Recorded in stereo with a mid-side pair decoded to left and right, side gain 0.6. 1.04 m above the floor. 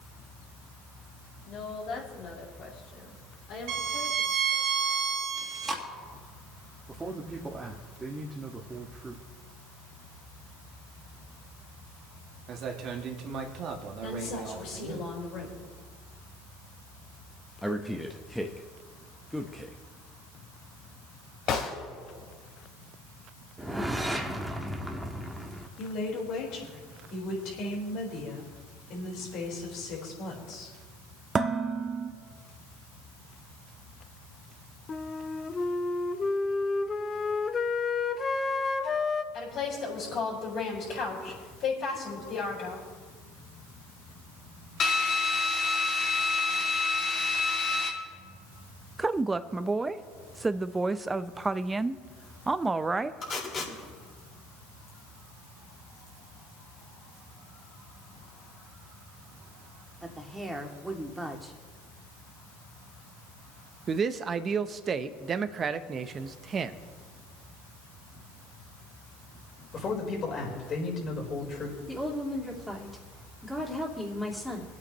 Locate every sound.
1.5 s a woman speaking: 55° left, 2 m; by 4.7 s 65° left, 4 m
3.7 s a violin: 70° right, 2 m
5.4 s chewing: 20° right, 2.5 m
6.9 s a man speaking: 25° right, 1.6 m
12.5 s a man speaking: 55° right, 2 m
14.0 s a woman speaking: 70° left, 4.5 m
17.6 s a man speaking: straight ahead, 0.9 m
21.5 s a gunshot: 60° left, 3 m
23.6 s a whoosh: 10° right, 1.4 m
25.8 s a woman speaking: 65° left, 4.5 m
31.4 s dishes clattering: 30° right, 1.4 m
34.9 s a flute: 30° left, 0.7 m
39.3 s a woman speaking: 55° left, 5 m
44.8 s a drill: 45° left, 2.5 m
49.0 s a woman speaking: 20° right, 0.7 m
53.2 s tape being pulled: 40° left, 4 m
60.0 s a woman speaking: 10° right, 2 m
63.9 s a man speaking: 40° right, 0.8 m
69.7 s a man speaking: 40° left, 4 m
71.9 s a woman speaking: straight ahead, 3 m